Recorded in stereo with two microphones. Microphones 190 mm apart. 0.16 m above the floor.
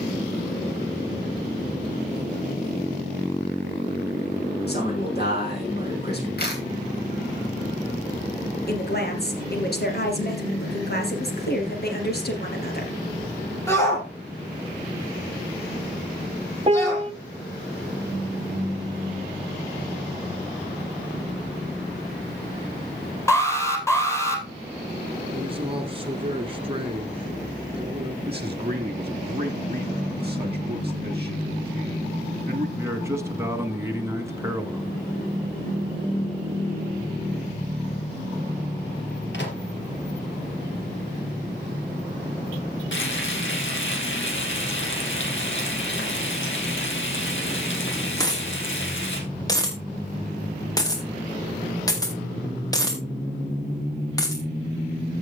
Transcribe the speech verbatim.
Someone will die, Mother Christmas. In the glance in which their eyes met in the looking glass, it was clear that they understood one another. Ah! Ah! It's all so very strange. Missus Greeley was a great reader of such books as she contained. And we are just about on the eighty-ninth parallel.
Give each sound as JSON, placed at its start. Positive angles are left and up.
{"t": 4.7, "sound": "a man speaking", "side_deg": 55, "distance_m": 5.5}
{"t": 6.4, "sound": "a camera shutter", "side_deg": 55, "distance_m": 4.5}
{"t": 8.7, "sound": "a woman speaking", "side_deg": 55, "distance_m": 3.0}
{"t": 13.7, "sound": "a shout", "side_deg": 15, "distance_m": 5.5}
{"t": 16.7, "sound": "a piano", "side_deg": -30, "distance_m": 0.6}
{"t": 23.3, "sound": "an alarm", "side_deg": 15, "distance_m": 3.5}
{"t": 25.3, "sound": "a man speaking", "side_deg": -30, "distance_m": 2.0}
{"t": 28.3, "sound": "a man speaking", "side_deg": -30, "distance_m": 1.4}
{"t": 32.8, "sound": "a man speaking", "side_deg": -15, "distance_m": 1.4}
{"t": 39.3, "sound": "a microwave", "side_deg": 70, "distance_m": 3.5}
{"t": 42.9, "sound": "frying", "side_deg": 75, "distance_m": 3.5}
{"t": 48.2, "sound": "a dropped coin", "side_deg": 20, "distance_m": 3.0}